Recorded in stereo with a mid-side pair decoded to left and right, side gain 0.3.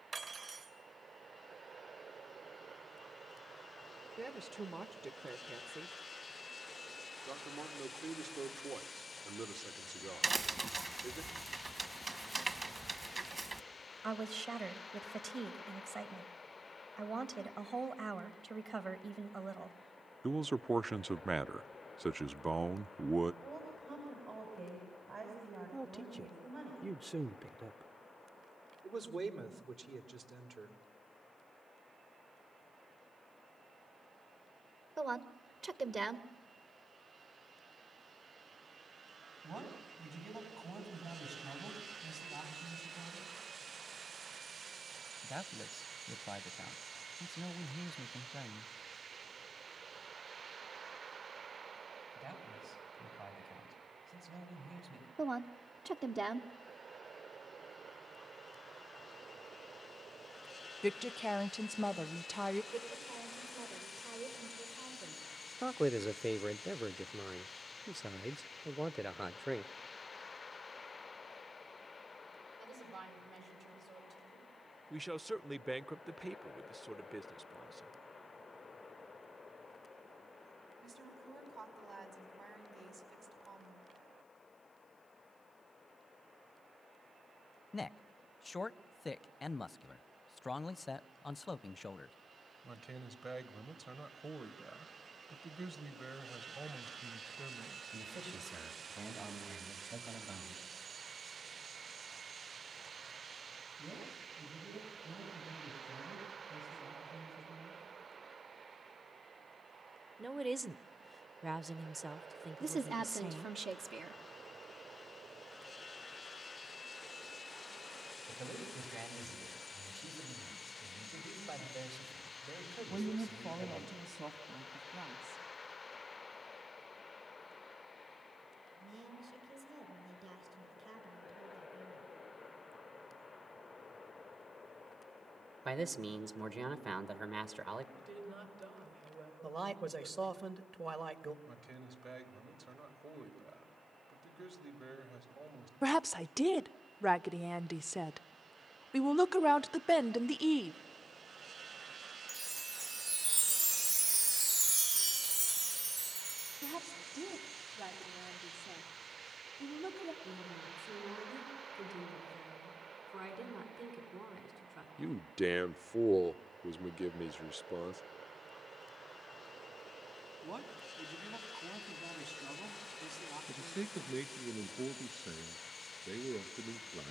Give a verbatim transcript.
That is too much, declared Patsy. Doctor Martineau cleared his throat twice and lit a second cigar. Is it? I was shattered with fatigue and excitement. I wanted a whole hour to recover even a little. Tools are portions of matter, such as bone, wood. I'll teach you. You'd soon pick it up. It was Weymouth, which he had just entered. Go on, track them down. What? Did you give up cords without a struggle? Just doubtless, replied the Count, since no one hears me complain. Doubtless, replied the Count, since no one hears me. Go on, track them down. Victor Carrington's mother retired. Victor Carrington's mother retired into a convent. Chocolate is a favorite beverage of mine. Besides, I wanted a hot drink. That is a violent measure to resort to. We shall certainly bankrupt the paper with this sort of business policy. Mister McClure caught the lad's inquiring gaze fixed upon him. Neck. Short, thick, and muscular. Strongly set on sloping shoulders. Montana's bag limits are not wholly bad, but the grizzly bear has almost been exterminated. The fishes, sir, and on the land, stuck on a bone. No, it isn't. Rousing himself to think this is absent insane. From Shakespeare. The village was Grand Vizier, and the chief of the Knights was introduced by the fair Sophie, very courteous. When you had fallen onto a soft bank of grass. The man shook his head when they dashed into the cabin and told their owner. By this means, Morgiana found that her master Alec did not die. The light was a softened twilight gold. Montana's bag limits are not wholly bad, but the grizzly bear has almost. Perhaps I did, Raggedy Andy said. We will look around the bend in the eave. Perhaps I did, Raggedy Andy said. We will look around. We have not seen Andy, continued Fairy, for I did not think it wise to trust. You damn fool, was McGivney's response. What? Did you give up corn without a struggle? For the sake of making an important sale, they were often inclined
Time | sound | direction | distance
0.1 | cutlery clinking | 55° right | 3.5 m
4.2 | a woman speaking | 35° right | 1.0 m
7.3 | a man speaking | 55° right | 1.8 m
10.2 | a crack | 30° right | 1.7 m
14.0 | a woman speaking | 45° right | 2.5 m
20.2 | a man speaking | 25° right | 0.5 m
23.4 | a woman speaking | 55° right | 5.5 m
25.7 | a man speaking | 20° right | 0.7 m
28.8 | a man speaking | 65° right | 3 m
35.0 | a woman speaking | 45° right | 1.7 m
39.4 | a man speaking | 55° right | 8.5 m
45.2 | a man speaking | 10° right | 0.9 m
52.1 | a man speaking | 50° right | 5.5 m
55.2 | a woman speaking | 40° right | 0.9 m
60.8 | a woman speaking | 25° left | 0.6 m
62.7 | a woman speaking | 45° right | 7 m
65.6 | a man speaking | straight ahead | 0.6 m
72.6 | a woman speaking | 70° right | 8.5 m
74.9 | a man speaking | 5° right | 0.6 m
80.8 | a woman speaking | 50° right | 5 m
87.7 | a man speaking | 45° left | 0.6 m
92.6 | a man speaking | 40° right | 1.6 m
97.9 | a man speaking | 50° right | 3 m
103.8 | a man speaking | 50° right | 8 m
110.2 | a woman speaking | 20° right | 0.9 m
112.6 | a woman speaking | 65° right | 1.5 m
118.3 | a man speaking | 55° right | 4.5 m
122.9 | a woman speaking | 35° right | 1.9 m
128.8 | a woman speaking | 45° right | 6.5 m
135.7 | a man speaking | 45° right | 1.6 m
137.9 | a woman speaking | 65° right | 6.5 m
139.4 | a man speaking | 45° right | 2 m
141.4 | a man speaking | 55° right | 3.5 m
145.8 | a woman speaking | 5° left | 0.5 m
152.3 | a chime | 20° right | 0.8 m
156.6 | a woman speaking | 65° right | 2.5 m
160.2 | a woman speaking | 50° right | 5 m
165.0 | a man speaking | 5° right | 0.6 m
170.4 | a man speaking | 45° right | 3.5 m
173.5 | a man speaking | 30° right | 2 m